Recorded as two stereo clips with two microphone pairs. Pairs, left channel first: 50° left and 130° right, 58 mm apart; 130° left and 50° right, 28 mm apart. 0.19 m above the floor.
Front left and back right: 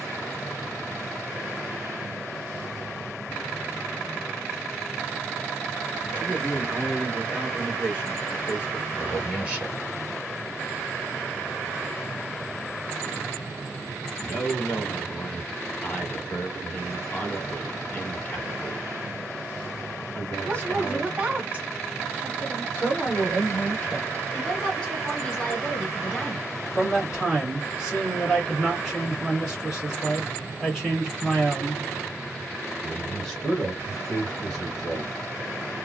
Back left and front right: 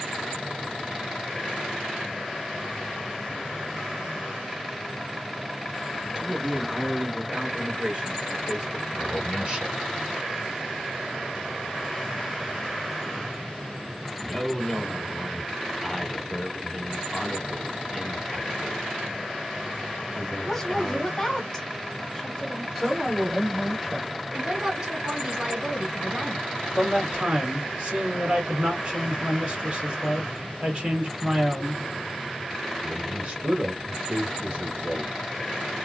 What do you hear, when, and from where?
6.2 s a man speaking: 75° right, 1.4 m
8.9 s a man speaking: 75° right, 1.9 m
14.2 s a man speaking: 65° left, 1.2 m
20.4 s a woman speaking: 165° right, 1.2 m
22.8 s a man speaking: 25° left, 1.5 m
24.3 s a woman speaking: 25° right, 1.5 m
26.8 s a man speaking: 60° right, 2 m
32.8 s a man speaking: 40° right, 2 m